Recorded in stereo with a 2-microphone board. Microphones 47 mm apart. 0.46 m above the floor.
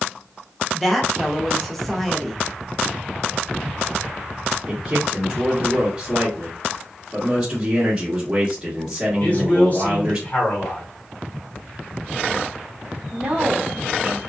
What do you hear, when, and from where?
0.7 s a woman speaking: 5° left (ahead or behind), 0.7 m
4.7 s a man speaking: 15° right (ahead or behind), 1.1 m
9.2 s a man speaking: 45° left (ahead or behind), 1.8 m
13.1 s a woman speaking: 25° right (ahead or behind), 1.1 m